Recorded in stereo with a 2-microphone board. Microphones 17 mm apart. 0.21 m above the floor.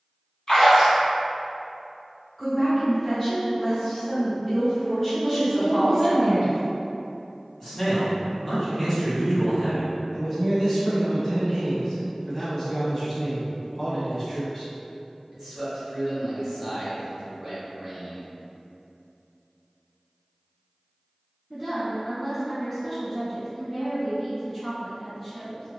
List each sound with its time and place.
0.5 s a splash: 40° left (ahead or behind), 1.9 m
2.4 s a woman speaking: 15° left (ahead or behind), 1.8 m
5.2 s a woman speaking: centre (ahead or behind), 1.9 m
7.6 s a man speaking: 30° left (ahead or behind), 1.8 m
10.1 s a man speaking: 20° left (ahead or behind), 1.0 m
15.3 s a man speaking: 20° right (ahead or behind), 1.3 m
21.5 s a woman speaking: centre (ahead or behind), 2.0 m